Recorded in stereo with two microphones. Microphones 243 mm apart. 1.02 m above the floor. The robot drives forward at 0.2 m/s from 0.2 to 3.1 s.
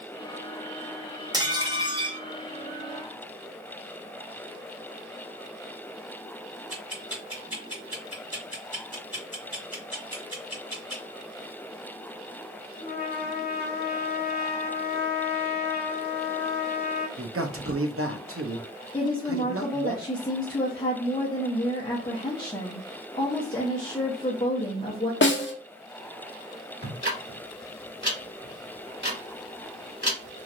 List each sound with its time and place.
1.3 s dishes clattering: 15° right (ahead or behind), 0.7 m; by 2.2 s 20° right (ahead or behind), 0.6 m
6.7 s ticking: 70° right (ahead or behind), 2 m
12.8 s a trumpet: 40° right (ahead or behind), 1.0 m
17.2 s a man speaking: 65° right (ahead or behind), 0.6 m
18.9 s a woman speaking: 20° left (ahead or behind), 0.7 m
25.2 s a snare drum: 50° left (ahead or behind), 0.7 m
26.8 s ticking: 45° right (ahead or behind), 1.4 m